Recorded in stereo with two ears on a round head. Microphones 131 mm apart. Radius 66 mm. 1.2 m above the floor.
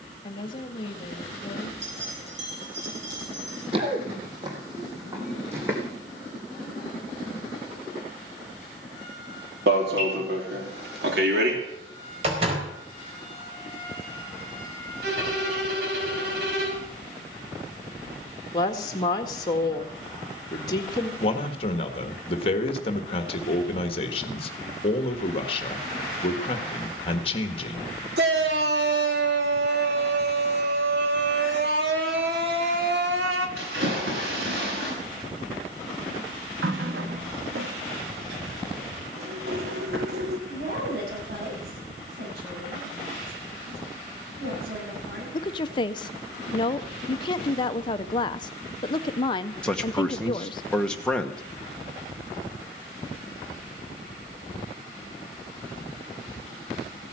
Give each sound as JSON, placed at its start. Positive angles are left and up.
{"t": 0.2, "sound": "a woman speaking", "side_deg": 35, "distance_m": 2.5}
{"t": 1.8, "sound": "keys jangling", "side_deg": -50, "distance_m": 7.0}
{"t": 3.7, "sound": "running footsteps", "side_deg": -40, "distance_m": 2.5}
{"t": 9.7, "sound": "an alarm", "side_deg": -80, "distance_m": 3.0}
{"t": 12.2, "sound": "a door slam", "side_deg": -40, "distance_m": 4.5}
{"t": 15.0, "sound": "a violin", "side_deg": -80, "distance_m": 5.5}
{"t": 18.5, "sound": "a woman speaking", "side_deg": 25, "distance_m": 1.9}
{"t": 21.2, "sound": "a man speaking", "side_deg": 40, "distance_m": 1.5}
{"t": 28.2, "sound": "a shout", "side_deg": -80, "distance_m": 2.5}
{"t": 33.6, "sound": "a splash", "side_deg": -85, "distance_m": 9.0}
{"t": 36.6, "sound": "a running tap", "side_deg": -80, "distance_m": 1.2}
{"t": 40.5, "sound": "a woman speaking", "side_deg": -70, "distance_m": 7.0}
{"t": 45.3, "sound": "a woman speaking", "side_deg": 30, "distance_m": 0.6}
{"t": 49.6, "sound": "a man speaking", "side_deg": 5, "distance_m": 1.2}